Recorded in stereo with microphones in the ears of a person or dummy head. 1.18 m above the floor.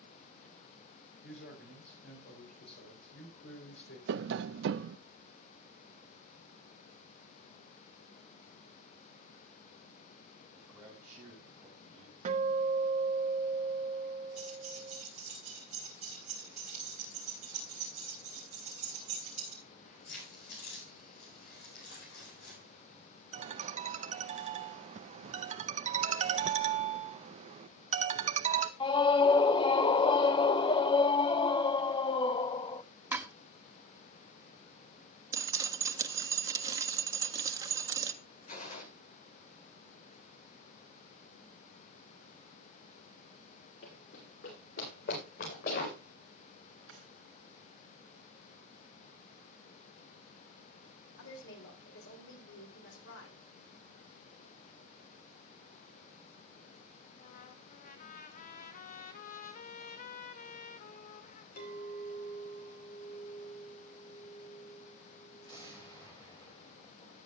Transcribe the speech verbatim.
These arguments, and others besides, you clearly state them. Grab a shear.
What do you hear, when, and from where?
1.2 s a man speaking: 65° left (ahead or behind), 5 m
4.1 s tapping: 70° right (ahead or behind), 0.5 m
10.5 s a man speaking: 10° right (ahead or behind), 7.5 m
12.2 s a guitar: 40° right (ahead or behind), 0.7 m
14.4 s keys jangling: 40° right (ahead or behind), 4.5 m
19.6 s keys jangling: 60° left (ahead or behind), 4 m
23.3 s a ringtone: 35° right (ahead or behind), 0.5 m
28.8 s a scream: 25° left (ahead or behind), 0.6 m
33.1 s dishes clattering: 10° right (ahead or behind), 0.7 m
35.3 s dripping: 20° right (ahead or behind), 1.2 m
38.5 s a gunshot: 45° left (ahead or behind), 2 m
43.8 s running footsteps: 70° left (ahead or behind), 8 m; by 46.0 s 60° left (ahead or behind), 7 m
46.9 s a drawer: 85° right, 4 m
51.2 s a woman speaking: 80° left, 4 m
57.1 s a trumpet: 45° left (ahead or behind), 0.9 m
61.6 s a clink: 50° left (ahead or behind), 3 m
65.5 s an explosion: 25° left (ahead or behind), 3.5 m